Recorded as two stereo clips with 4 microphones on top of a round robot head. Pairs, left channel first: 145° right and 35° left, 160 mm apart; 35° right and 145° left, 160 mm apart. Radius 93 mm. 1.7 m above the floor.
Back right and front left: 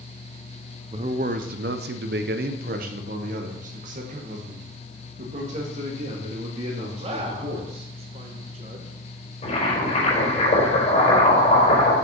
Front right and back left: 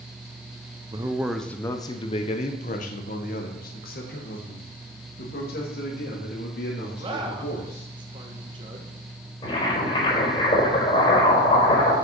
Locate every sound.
0.9 s a man speaking: 85° left, 0.6 m; by 7.8 s 15° right, 3.5 m
6.8 s a man speaking: 85° left, 1.4 m
9.4 s boiling: 95° right, 4 m